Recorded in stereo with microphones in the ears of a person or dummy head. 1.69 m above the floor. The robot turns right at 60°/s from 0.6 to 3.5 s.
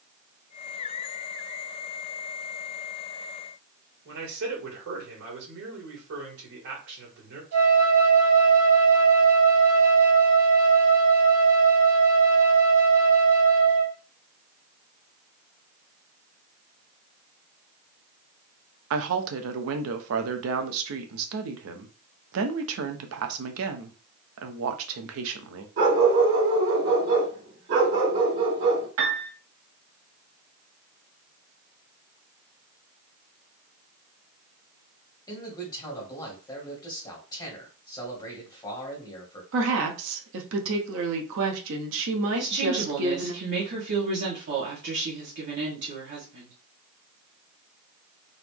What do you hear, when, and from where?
4.0 s a man speaking: 60° right (ahead or behind), 2.5 m
7.5 s a flute: 50° right (ahead or behind), 1.9 m
18.9 s a woman speaking: 70° right (ahead or behind), 0.8 m
25.8 s a dog barking: 65° right (ahead or behind), 2.5 m
29.0 s a piano: 70° right (ahead or behind), 2 m
35.3 s a man speaking: 20° left (ahead or behind), 1.9 m
39.5 s a woman speaking: 70° right (ahead or behind), 1.0 m
42.3 s a woman speaking: 55° right (ahead or behind), 1.7 m